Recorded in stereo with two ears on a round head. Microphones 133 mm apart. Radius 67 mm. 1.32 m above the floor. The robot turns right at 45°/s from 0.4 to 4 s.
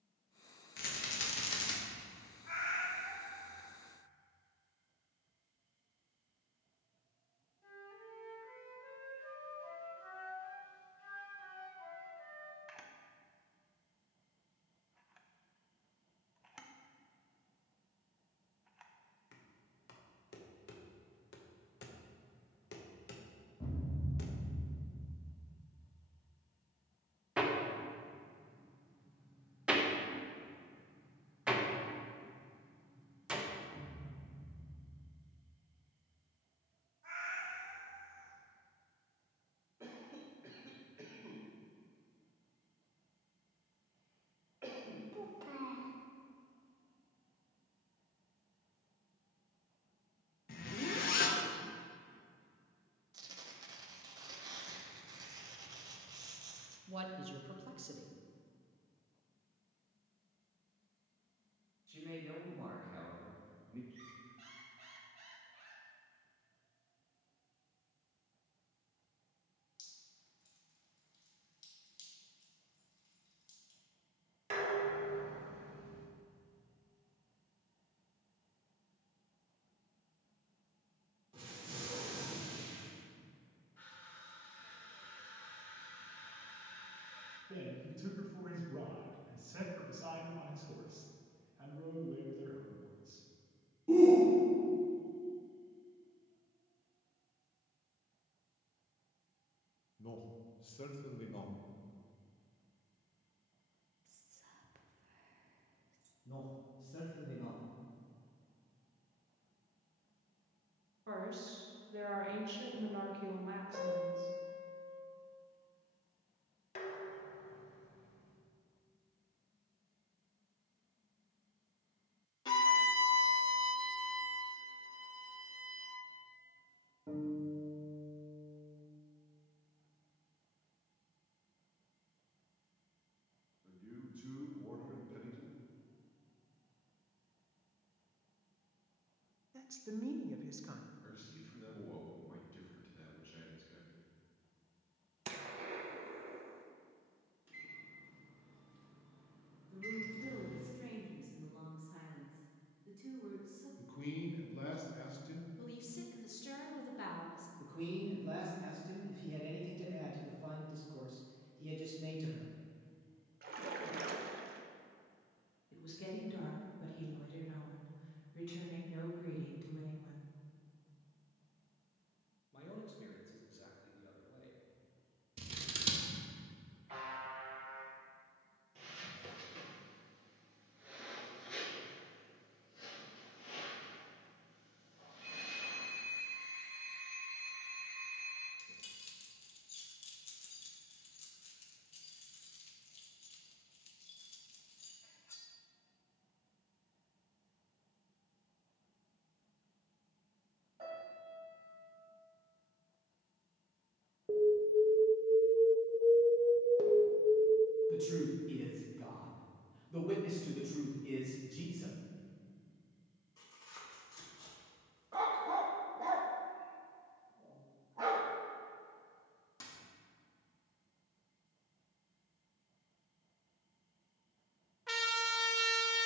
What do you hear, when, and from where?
0.8 s a rattle: 110° left, 1.0 m; by 1.8 s 155° left, 1.0 m
2.5 s a cat meowing: 100° left, 1.2 m; by 3.8 s 155° left, 1.2 m
7.6 s a flute: 15° left (ahead or behind), 1.4 m
12.7 s a camera shutter: 5° right (ahead or behind), 0.6 m
19.3 s knocking: 80° left, 0.8 m
23.6 s a thud: 30° left (ahead or behind), 1.5 m
27.4 s hammering: 5° right (ahead or behind), 0.7 m
33.8 s a thud: 10° left (ahead or behind), 1.0 m
37.0 s a cat meowing: 60° right (ahead or behind), 2 m
39.8 s a cough: 20° right (ahead or behind), 1.4 m
45.1 s a child speaking: 25° right (ahead or behind), 1.0 m
50.5 s a zipper: 65° left (ahead or behind), 0.6 m
53.1 s tearing paper: 25° right (ahead or behind), 0.6 m
56.9 s a man speaking: 40° right (ahead or behind), 0.7 m
61.9 s a man speaking: 20° right (ahead or behind), 1.8 m
63.9 s a squeak: 45° right (ahead or behind), 1.2 m
69.8 s dripping: 30° left (ahead or behind), 1.8 m
74.5 s dishes clattering: 45° right (ahead or behind), 1.5 m
81.3 s an explosion: 35° right (ahead or behind), 1.1 m
83.8 s crushing: 15° left (ahead or behind), 0.8 m
87.5 s a man speaking: 25° right (ahead or behind), 2.0 m
93.9 s a shout: 15° right (ahead or behind), 0.8 m
100.0 s a man speaking: 40° left (ahead or behind), 0.7 m
104.0 s whispering: 50° right (ahead or behind), 0.7 m
106.2 s a man speaking: 85° left, 1.3 m
111.1 s a woman speaking: 80° right, 1.4 m
113.7 s a piano: 10° right (ahead or behind), 1.2 m
116.8 s dishes clattering: 45° left (ahead or behind), 0.8 m
122.5 s a violin: 30° left (ahead or behind), 0.8 m
127.1 s a guitar: 35° right (ahead or behind), 1.8 m
133.6 s a man speaking: 10° right (ahead or behind), 1.2 m
139.5 s a woman speaking: 20° right (ahead or behind), 0.6 m
141.0 s a man speaking: 15° left (ahead or behind), 1.6 m
145.2 s a gunshot: 45° right (ahead or behind), 0.6 m
147.5 s a microwave: 15° right (ahead or behind), 1.3 m
149.7 s a woman speaking: 70° right (ahead or behind), 2.5 m
153.8 s a man speaking: 75° left (ahead or behind), 1.0 m
155.6 s a woman speaking: 75° left (ahead or behind), 0.7 m
157.6 s a man speaking: 60° right (ahead or behind), 1.8 m
163.4 s a splash: 65° right (ahead or behind), 0.6 m
165.7 s a woman speaking: 80° left, 1.7 m
172.5 s a man speaking: 45° left (ahead or behind), 1.2 m
175.4 s scissors: 40° right (ahead or behind), 0.7 m
176.9 s a buzzer: 45° right (ahead or behind), 1.3 m
178.8 s footsteps: 45° right (ahead or behind), 1.9 m; by 185.9 s 55° left (ahead or behind), 3 m
185.2 s a phone ringing: 55° right (ahead or behind), 1.4 m
188.6 s keys jangling: 40° left (ahead or behind), 0.8 m
195.0 s cutlery clinking: 20° left (ahead or behind), 0.6 m
200.8 s a piano: 40° right (ahead or behind), 2.5 m
204.3 s an alarm: 25° right (ahead or behind), 1.0 m
207.9 s a man speaking: centre (ahead or behind), 1.8 m
213.4 s tearing paper: 25° left (ahead or behind), 1.2 m
215.1 s a dog barking: 25° right (ahead or behind), 0.7 m
219.6 s a dropped coin: 25° left (ahead or behind), 1.3 m
224.9 s a trumpet: centre (ahead or behind), 0.7 m